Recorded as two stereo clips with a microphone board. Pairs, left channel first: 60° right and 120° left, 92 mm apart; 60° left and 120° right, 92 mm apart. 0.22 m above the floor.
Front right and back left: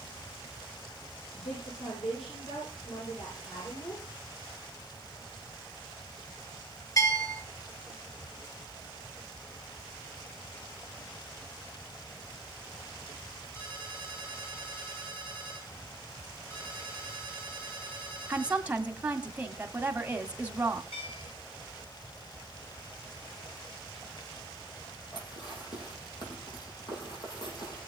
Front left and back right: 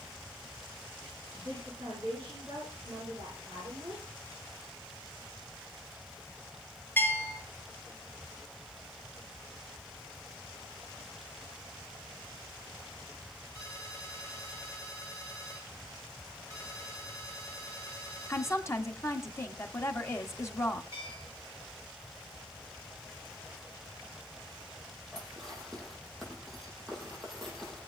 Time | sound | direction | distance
1.3 | a woman speaking | 60° right | 9.5 m
7.0 | a bell | 10° right | 2 m
13.6 | a ringtone | 5° left | 3.5 m
18.3 | a woman speaking | 60° left | 1.4 m
20.9 | a bell | 65° right | 8.5 m
25.1 | dishes clattering | 25° right | 4.5 m